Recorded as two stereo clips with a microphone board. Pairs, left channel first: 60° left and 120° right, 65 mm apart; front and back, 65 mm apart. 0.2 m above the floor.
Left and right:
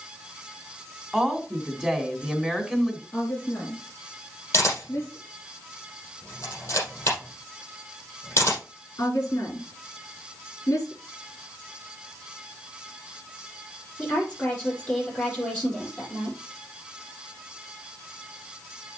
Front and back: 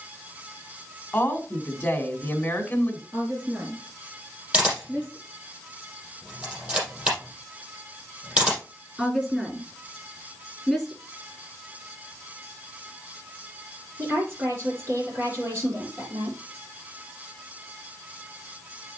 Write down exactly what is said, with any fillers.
All through the day, the American... August ninth. This... August ninth. Mister The arts graduates gave a graduation dance that night.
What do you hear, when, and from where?
1.1 s a woman speaking: 45° right, 1.9 m
3.1 s a woman speaking: 115° left, 3 m
4.5 s a camera shutter: 110° left, 5.5 m
9.0 s a woman speaking: 90° left, 4 m
14.0 s a woman speaking: 130° left, 5.5 m